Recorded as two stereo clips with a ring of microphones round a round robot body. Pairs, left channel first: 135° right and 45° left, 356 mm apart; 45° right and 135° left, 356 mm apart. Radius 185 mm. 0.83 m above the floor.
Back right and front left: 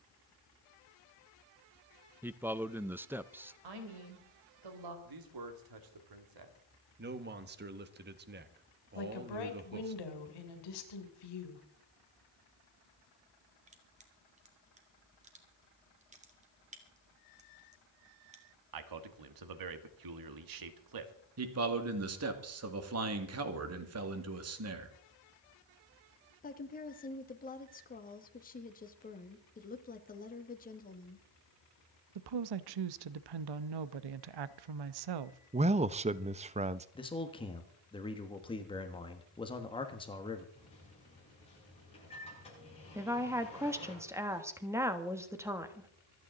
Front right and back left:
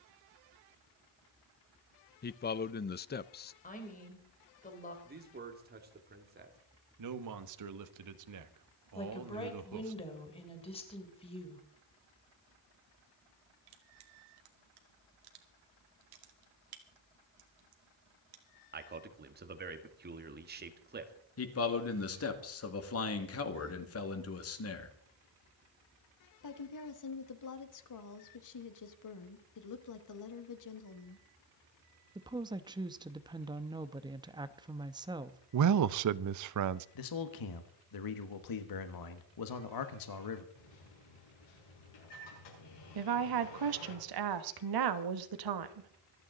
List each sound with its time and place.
2.2 s a man speaking: 30° right, 0.6 m
3.6 s a woman speaking: 25° left, 3.5 m
5.0 s a man speaking: 70° left, 2.5 m
7.0 s a man speaking: 105° left, 1.3 m
8.9 s a woman speaking: 120° right, 3 m
13.7 s crushing: 115° left, 2 m
18.7 s a man speaking: 70° left, 1.6 m
21.4 s a man speaking: straight ahead, 2 m
26.4 s a woman speaking: 70° right, 1.7 m
32.1 s a woman speaking: 55° left, 0.8 m
35.5 s a man speaking: 115° left, 0.6 m
37.0 s a man speaking: 60° right, 1.4 m
40.5 s a microwave: 60° right, 10 m
43.0 s a woman speaking: 125° left, 1.4 m